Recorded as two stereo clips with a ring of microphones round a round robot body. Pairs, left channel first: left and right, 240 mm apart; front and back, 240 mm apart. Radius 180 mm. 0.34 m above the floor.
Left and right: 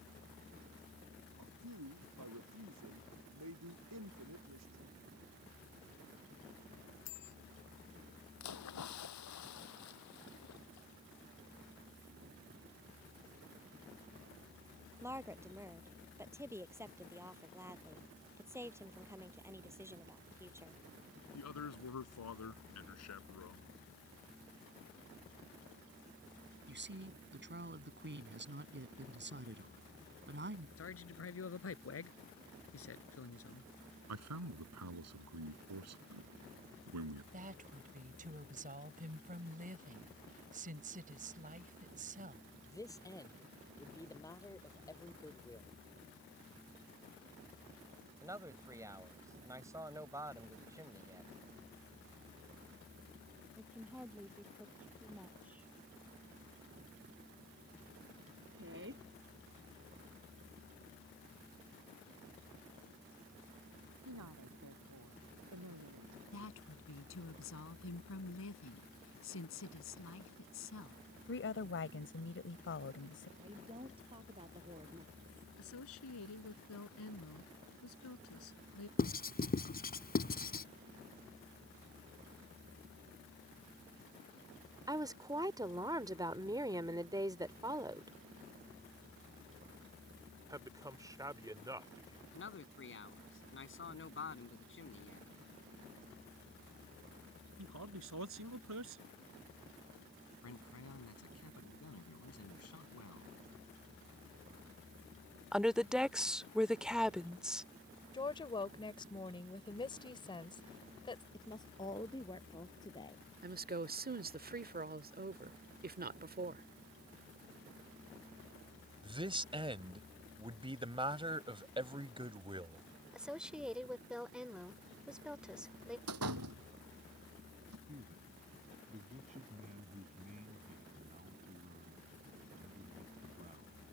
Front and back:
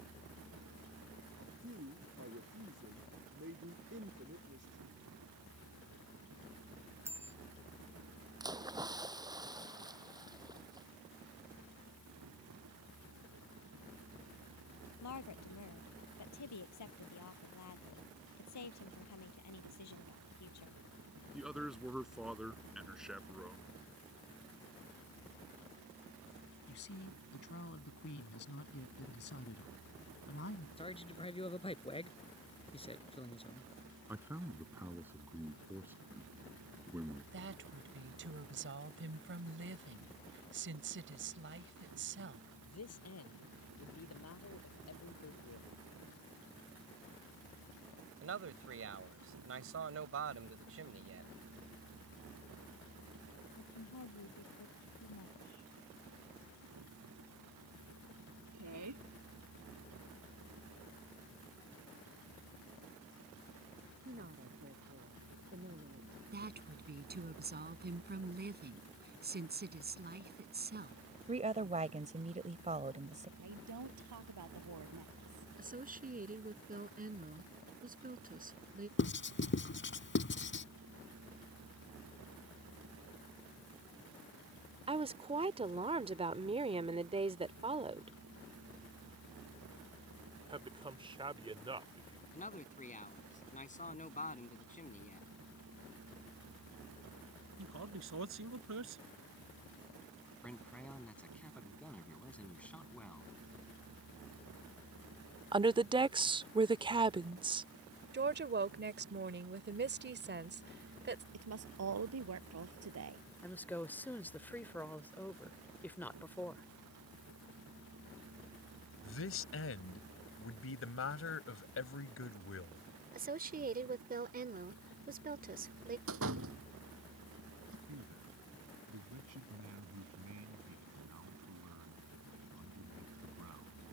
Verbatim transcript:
A few, by refusing, may do infinite mischief. Margaret demurred, but Tibby accepted the offer gladly. It saved him from coming to any decision about the future. The others were her father and her chaperone. You see, the trial of the Queen has not yet been decided on. And I'm sorry to deprive you of a pipe, Wag, he said, filling his own. I found the Palace of Green Porcelain when we... That would be to absolve him from living, since it is life itself. This end would be the matter of every goodwill. Another three hours, and I saw no bottom to the chimney yet. It can hardly be cooked too much. Okay. That would be to absolve him from living, since it is life itself. Three other wagons immediately followed in the city. We don't talk about the war next. Associated with Bel Enlil was Biltus. I was quite alarmed about Miriam in the days that followed. Have become shabby enough. Another three hours, and I saw no bottom to the chimney yet. You hardly saw a single person. Friend Crayon, that's a capital gun of yours, and you shot well. Under the decks were the cabins. George awoke next morning with a misty sense that it must all be worked off today. I must go as soon as the free-for-all is over, if not before. This end would be the matter of every goodwill. Associated with Bel Enlil was Biltus. The wretched man whose name he had knowledge to learn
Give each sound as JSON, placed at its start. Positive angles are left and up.
{"t": 1.4, "sound": "a man speaking", "azimuth_deg": -125}
{"t": 7.0, "sound": "a bell", "azimuth_deg": 100}
{"t": 8.4, "sound": "a splash", "azimuth_deg": 105}
{"t": 15.0, "sound": "a woman speaking", "azimuth_deg": -10}
{"t": 21.3, "sound": "a man speaking", "azimuth_deg": 95}
{"t": 26.7, "sound": "a woman speaking", "azimuth_deg": -50}
{"t": 30.8, "sound": "a man speaking", "azimuth_deg": 65}
{"t": 34.1, "sound": "a man speaking", "azimuth_deg": -95}
{"t": 37.3, "sound": "a woman speaking", "azimuth_deg": -145}
{"t": 42.6, "sound": "a man speaking", "azimuth_deg": 15}
{"t": 48.2, "sound": "a man speaking", "azimuth_deg": -170}
{"t": 53.6, "sound": "a woman speaking", "azimuth_deg": -5}
{"t": 58.5, "sound": "a woman speaking", "azimuth_deg": -145}
{"t": 64.0, "sound": "a woman speaking", "azimuth_deg": -115}
{"t": 66.3, "sound": "a woman speaking", "azimuth_deg": 135}
{"t": 71.3, "sound": "a woman speaking", "azimuth_deg": 120}
{"t": 73.4, "sound": "a woman speaking", "azimuth_deg": -165}
{"t": 75.6, "sound": "a woman speaking", "azimuth_deg": 125}
{"t": 79.0, "sound": "writing", "azimuth_deg": 40}
{"t": 84.9, "sound": "a woman speaking", "azimuth_deg": -145}
{"t": 90.5, "sound": "a man speaking", "azimuth_deg": -145}
{"t": 92.3, "sound": "a man speaking", "azimuth_deg": 55}
{"t": 97.6, "sound": "a man speaking", "azimuth_deg": -135}
{"t": 100.4, "sound": "a man speaking", "azimuth_deg": 85}
{"t": 105.5, "sound": "a woman speaking", "azimuth_deg": -170}
{"t": 108.1, "sound": "a woman speaking", "azimuth_deg": 155}
{"t": 111.3, "sound": "a woman speaking", "azimuth_deg": 170}
{"t": 113.4, "sound": "a woman speaking", "azimuth_deg": -80}
{"t": 119.0, "sound": "a man speaking", "azimuth_deg": -25}
{"t": 123.1, "sound": "a woman speaking", "azimuth_deg": -175}
{"t": 126.1, "sound": "a door slam", "azimuth_deg": -130}
{"t": 127.9, "sound": "a man speaking", "azimuth_deg": -155}